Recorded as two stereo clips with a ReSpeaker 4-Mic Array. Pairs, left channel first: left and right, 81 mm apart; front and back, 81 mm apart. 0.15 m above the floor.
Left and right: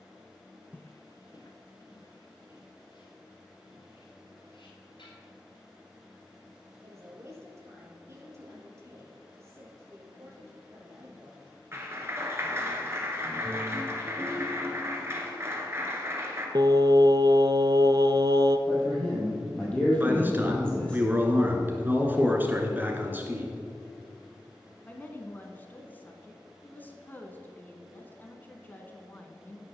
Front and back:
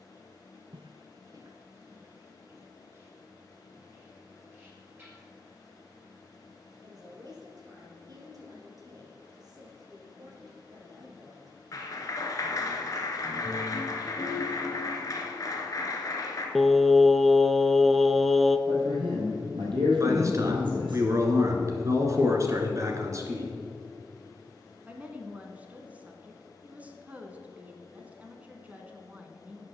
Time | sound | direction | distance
0.7 | footsteps | 165° left | 0.6 m
6.8 | a woman speaking | 145° right | 3.5 m
11.7 | a clap | 40° right | 1.9 m
16.6 | singing | 90° right | 0.5 m
18.7 | a man speaking | 170° left | 3.5 m
20.0 | a man speaking | 150° right | 1.9 m
24.9 | a woman speaking | 130° left | 1.5 m